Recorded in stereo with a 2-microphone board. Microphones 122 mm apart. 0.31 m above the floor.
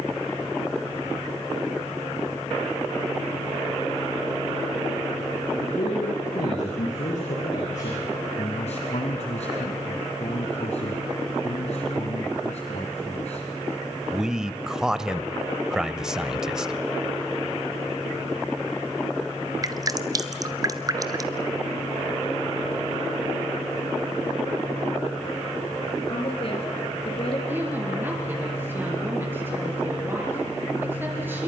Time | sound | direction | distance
5.5 | a man speaking | 75° left (ahead or behind) | 6 m
8.4 | a man speaking | 65° left (ahead or behind) | 1.8 m
14.1 | a man speaking | 5° right (ahead or behind) | 1.0 m
19.6 | dripping | 30° right (ahead or behind) | 1.2 m
26.1 | a woman speaking | 50° left (ahead or behind) | 5.5 m
27.5 | a woman speaking | 15° right (ahead or behind) | 6 m